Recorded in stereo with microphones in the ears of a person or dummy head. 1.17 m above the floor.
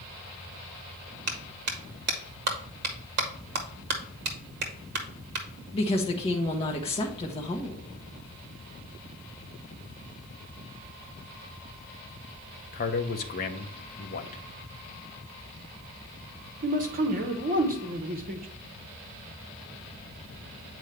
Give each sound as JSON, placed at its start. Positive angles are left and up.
{"t": 1.3, "sound": "a clap", "side_deg": -45, "distance_m": 1.0}
{"t": 5.7, "sound": "a woman speaking", "side_deg": 30, "distance_m": 1.1}
{"t": 12.7, "sound": "a man speaking", "side_deg": 45, "distance_m": 0.9}
{"t": 16.6, "sound": "a man speaking", "side_deg": -35, "distance_m": 1.1}